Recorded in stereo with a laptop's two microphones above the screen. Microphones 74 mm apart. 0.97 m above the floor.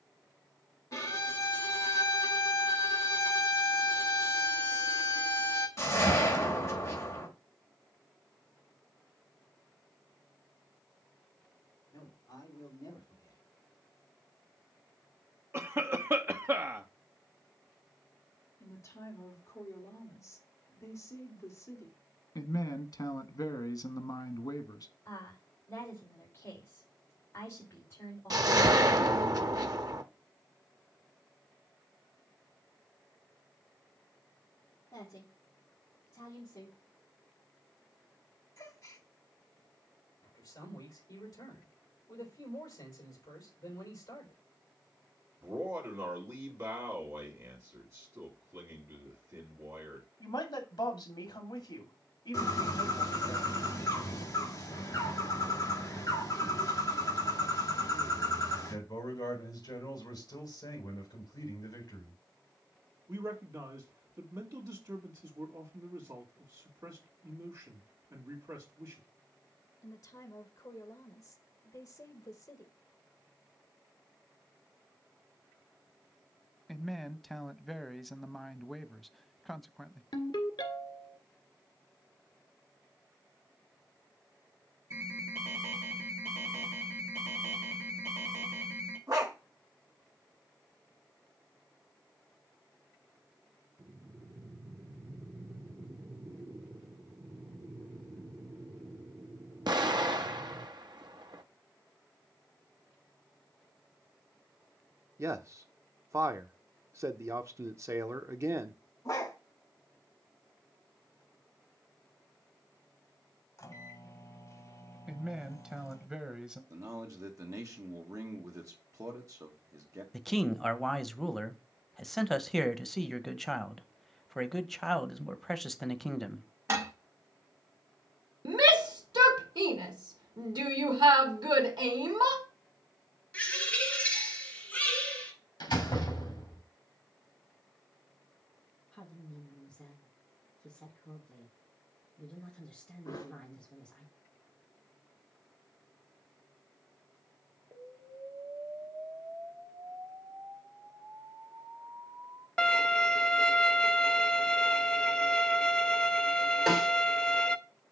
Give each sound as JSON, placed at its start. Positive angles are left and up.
{"t": 0.9, "sound": "a violin", "side_deg": 50, "distance_m": 1.4}
{"t": 5.8, "sound": "a whoosh", "side_deg": 45, "distance_m": 1.8}
{"t": 11.9, "sound": "a man speaking", "side_deg": 60, "distance_m": 3.5}
{"t": 15.5, "sound": "a cough", "side_deg": -30, "distance_m": 0.6}
{"t": 18.6, "sound": "a woman speaking", "side_deg": 45, "distance_m": 2.5}
{"t": 22.4, "sound": "a man speaking", "side_deg": 60, "distance_m": 1.0}
{"t": 25.1, "sound": "a woman speaking", "side_deg": 45, "distance_m": 2.5}
{"t": 28.3, "sound": "a whoosh", "side_deg": -60, "distance_m": 0.7}
{"t": 34.9, "sound": "a woman speaking", "side_deg": 55, "distance_m": 2.5}
{"t": 38.6, "sound": "a gasp", "side_deg": 50, "distance_m": 1.0}
{"t": 40.2, "sound": "a man speaking", "side_deg": 65, "distance_m": 3.5}
{"t": 45.4, "sound": "a man speaking", "side_deg": -40, "distance_m": 2.5}
{"t": 50.2, "sound": "a woman speaking", "side_deg": 80, "distance_m": 2.0}
{"t": 52.3, "sound": "a bird", "side_deg": 55, "distance_m": 2.0}
{"t": 58.7, "sound": "a man speaking", "side_deg": 65, "distance_m": 4.0}
{"t": 63.1, "sound": "a man speaking", "side_deg": -55, "distance_m": 2.5}
{"t": 69.8, "sound": "a woman speaking", "side_deg": 55, "distance_m": 1.2}
{"t": 76.7, "sound": "a man speaking", "side_deg": 0, "distance_m": 0.6}
{"t": 80.1, "sound": "a ringtone", "side_deg": 80, "distance_m": 1.7}
{"t": 84.9, "sound": "an alarm", "side_deg": -40, "distance_m": 1.8}
{"t": 89.1, "sound": "a dog barking", "side_deg": -55, "distance_m": 1.2}
{"t": 93.8, "sound": "breathing", "side_deg": -60, "distance_m": 0.7}
{"t": 99.7, "sound": "an explosion", "side_deg": -75, "distance_m": 0.7}
{"t": 105.2, "sound": "a man speaking", "side_deg": -40, "distance_m": 0.6}
{"t": 109.0, "sound": "a dog barking", "side_deg": 55, "distance_m": 1.4}
{"t": 113.6, "sound": "a microwave", "side_deg": 50, "distance_m": 1.0}
{"t": 115.1, "sound": "a man speaking", "side_deg": -10, "distance_m": 0.9}
{"t": 116.7, "sound": "a man speaking", "side_deg": -45, "distance_m": 1.2}
{"t": 120.1, "sound": "a man speaking", "side_deg": 5, "distance_m": 0.7}
{"t": 126.7, "sound": "dishes clattering", "side_deg": -40, "distance_m": 0.7}
{"t": 128.4, "sound": "a shout", "side_deg": -70, "distance_m": 1.1}
{"t": 133.3, "sound": "a bird", "side_deg": 20, "distance_m": 1.7}
{"t": 135.6, "sound": "a door slam", "side_deg": 80, "distance_m": 2.5}
{"t": 138.9, "sound": "a woman speaking", "side_deg": 15, "distance_m": 1.5}
{"t": 143.1, "sound": "a thud", "side_deg": 55, "distance_m": 4.0}
{"t": 147.7, "sound": "an explosion", "side_deg": -50, "distance_m": 1.4}
{"t": 152.6, "sound": "a violin", "side_deg": 10, "distance_m": 0.5}
{"t": 156.7, "sound": "a snare drum", "side_deg": -5, "distance_m": 1.9}